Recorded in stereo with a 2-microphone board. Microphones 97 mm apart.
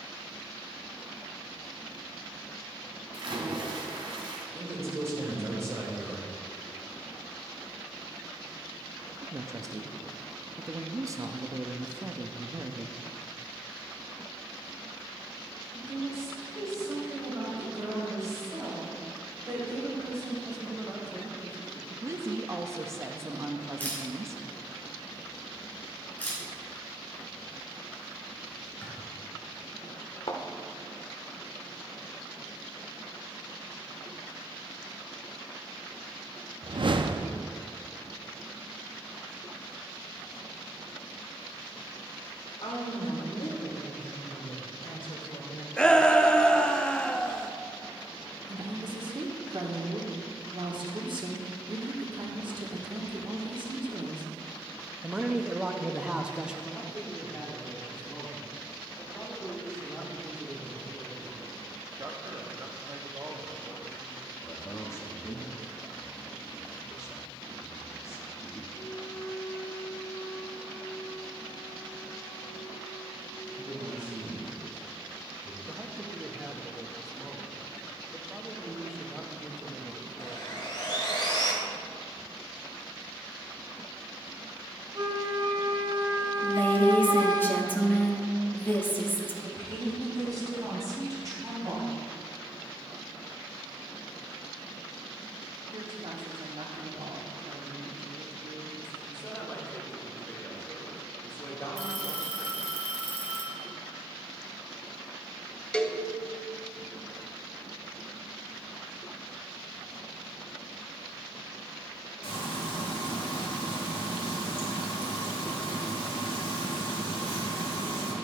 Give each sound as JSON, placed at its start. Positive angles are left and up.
{"t": 3.1, "sound": "a splash", "side_deg": -60, "distance_m": 1.4}
{"t": 4.5, "sound": "a man speaking", "side_deg": -30, "distance_m": 2.5}
{"t": 9.2, "sound": "a man speaking", "side_deg": -35, "distance_m": 0.6}
{"t": 15.7, "sound": "a woman speaking", "side_deg": -35, "distance_m": 3.5}
{"t": 20.4, "sound": "a man speaking", "side_deg": -10, "distance_m": 1.3}
{"t": 21.9, "sound": "a woman speaking", "side_deg": -30, "distance_m": 0.8}
{"t": 23.8, "sound": "a camera shutter", "side_deg": 15, "distance_m": 3.5}
{"t": 30.3, "sound": "a thud", "side_deg": 65, "distance_m": 1.0}
{"t": 36.6, "sound": "a whoosh", "side_deg": -55, "distance_m": 0.5}
{"t": 42.6, "sound": "a woman speaking", "side_deg": 65, "distance_m": 2.0}
{"t": 45.8, "sound": "a shout", "side_deg": 10, "distance_m": 0.8}
{"t": 48.5, "sound": "a woman speaking", "side_deg": -55, "distance_m": 1.6}
{"t": 55.0, "sound": "a man speaking", "side_deg": -10, "distance_m": 0.7}
{"t": 56.6, "sound": "a man speaking", "side_deg": 10, "distance_m": 2.0}
{"t": 62.0, "sound": "a man speaking", "side_deg": -35, "distance_m": 1.0}
{"t": 64.4, "sound": "a man speaking", "side_deg": 30, "distance_m": 1.4}
{"t": 68.7, "sound": "a flute", "side_deg": 40, "distance_m": 2.5}
{"t": 73.6, "sound": "a man speaking", "side_deg": -65, "distance_m": 3.5}
{"t": 75.7, "sound": "a man speaking", "side_deg": -5, "distance_m": 1.0}
{"t": 80.2, "sound": "sawing", "side_deg": 50, "distance_m": 1.9}
{"t": 84.9, "sound": "a flute", "side_deg": -50, "distance_m": 3.0}
{"t": 86.4, "sound": "a woman speaking", "side_deg": 20, "distance_m": 1.3}
{"t": 89.4, "sound": "a woman speaking", "side_deg": -40, "distance_m": 3.5}
{"t": 95.7, "sound": "a woman speaking", "side_deg": -65, "distance_m": 1.7}
{"t": 99.1, "sound": "a man speaking", "side_deg": 25, "distance_m": 2.0}
{"t": 101.8, "sound": "a phone ringing", "side_deg": -75, "distance_m": 1.3}
{"t": 105.7, "sound": "a cowbell", "side_deg": 10, "distance_m": 0.8}
{"t": 112.2, "sound": "frying", "side_deg": 75, "distance_m": 3.5}